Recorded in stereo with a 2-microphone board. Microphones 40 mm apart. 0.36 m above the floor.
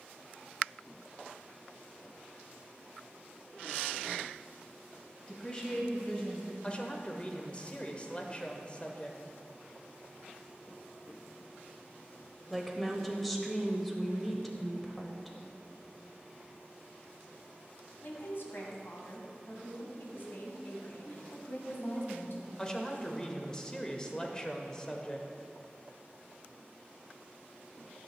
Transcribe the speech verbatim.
Depreciating vision. I shall have to read him a serious lecture on the subject. Like mountain streams, we meet in part. Lincoln's grandfather, for whom he was named Lincoln, I shall have to read him a serious lecture on the subject.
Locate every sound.
5.3 s a woman speaking: 25° left (ahead or behind), 2.5 m
6.6 s a woman speaking: 30° left (ahead or behind), 1.1 m
12.5 s a woman speaking: centre (ahead or behind), 1.2 m
18.0 s a woman speaking: 60° left (ahead or behind), 2 m
21.1 s a woman speaking: 60° left (ahead or behind), 2 m
22.6 s a woman speaking: 20° left (ahead or behind), 1.1 m